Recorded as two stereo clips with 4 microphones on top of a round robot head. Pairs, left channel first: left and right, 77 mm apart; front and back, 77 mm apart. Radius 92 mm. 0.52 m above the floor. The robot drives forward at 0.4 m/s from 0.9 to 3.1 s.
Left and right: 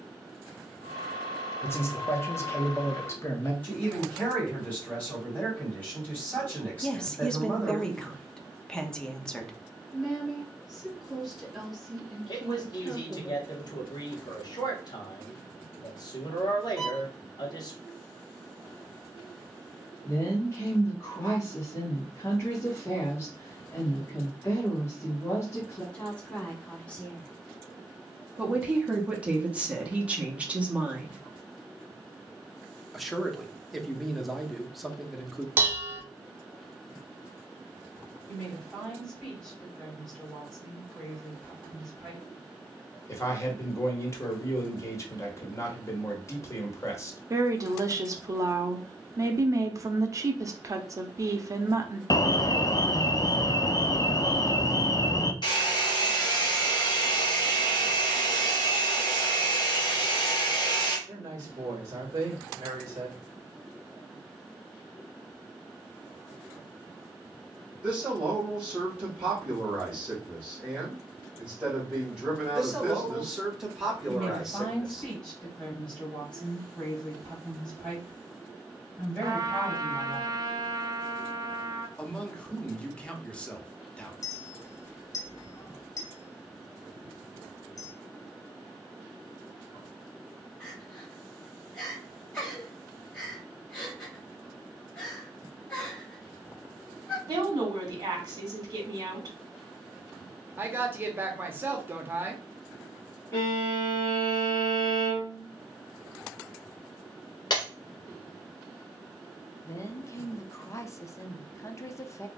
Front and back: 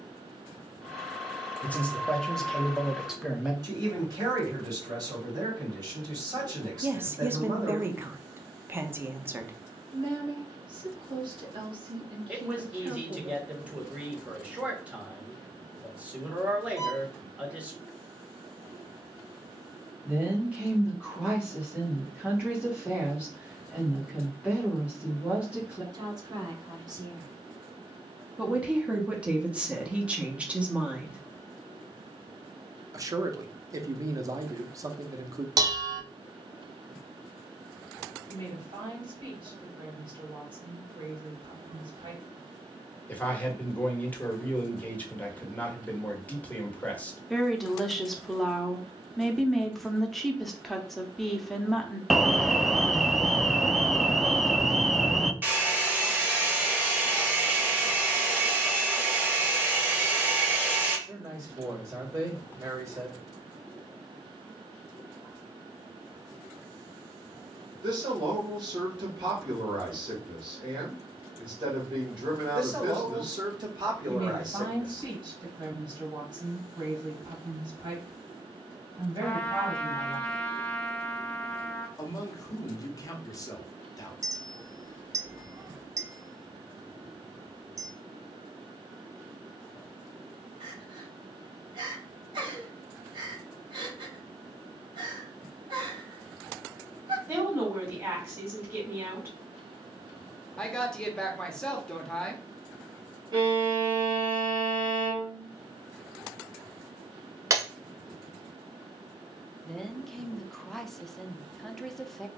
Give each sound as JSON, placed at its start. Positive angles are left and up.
{"t": 1.6, "sound": "a man speaking", "azimuth_deg": 55, "distance_m": 1.4}
{"t": 3.6, "sound": "a man speaking", "azimuth_deg": 160, "distance_m": 3.0}
{"t": 6.8, "sound": "a woman speaking", "azimuth_deg": 160, "distance_m": 0.8}
{"t": 9.9, "sound": "a woman speaking", "azimuth_deg": 180, "distance_m": 2.0}
{"t": 12.3, "sound": "a man speaking", "azimuth_deg": 110, "distance_m": 1.8}
{"t": 16.8, "sound": "a violin", "azimuth_deg": 10, "distance_m": 1.1}
{"t": 20.1, "sound": "a woman speaking", "azimuth_deg": 115, "distance_m": 1.5}
{"t": 25.9, "sound": "a woman speaking", "azimuth_deg": 165, "distance_m": 1.7}
{"t": 28.4, "sound": "a woman speaking", "azimuth_deg": -130, "distance_m": 1.1}
{"t": 32.9, "sound": "a man speaking", "azimuth_deg": 180, "distance_m": 0.9}
{"t": 35.6, "sound": "dishes clattering", "azimuth_deg": -150, "distance_m": 0.7}
{"t": 38.3, "sound": "a woman speaking", "azimuth_deg": 170, "distance_m": 2.5}
{"t": 43.1, "sound": "a man speaking", "azimuth_deg": 60, "distance_m": 1.7}
{"t": 47.3, "sound": "a woman speaking", "azimuth_deg": -85, "distance_m": 0.9}
{"t": 52.1, "sound": "an alarm", "azimuth_deg": 90, "distance_m": 0.5}
{"t": 55.4, "sound": "a hair dryer", "azimuth_deg": 115, "distance_m": 1.7}
{"t": 61.1, "sound": "a man speaking", "azimuth_deg": -135, "distance_m": 1.7}
{"t": 67.8, "sound": "a man speaking", "azimuth_deg": -170, "distance_m": 1.9}
{"t": 72.5, "sound": "a man speaking", "azimuth_deg": -175, "distance_m": 2.0}
{"t": 74.1, "sound": "a woman speaking", "azimuth_deg": 170, "distance_m": 3.0}
{"t": 79.2, "sound": "a trumpet", "azimuth_deg": -70, "distance_m": 0.8}
{"t": 82.0, "sound": "a man speaking", "azimuth_deg": 15, "distance_m": 1.3}
{"t": 84.2, "sound": "a clink", "azimuth_deg": 135, "distance_m": 0.6}
{"t": 90.6, "sound": "crying", "azimuth_deg": 170, "distance_m": 3.0}
{"t": 97.3, "sound": "a woman speaking", "azimuth_deg": -125, "distance_m": 2.0}
{"t": 100.6, "sound": "a woman speaking", "azimuth_deg": -70, "distance_m": 1.1}
{"t": 103.3, "sound": "a violin", "azimuth_deg": 155, "distance_m": 2.0}
{"t": 107.5, "sound": "breaking glass", "azimuth_deg": 130, "distance_m": 1.2}
{"t": 109.6, "sound": "a woman speaking", "azimuth_deg": 85, "distance_m": 0.8}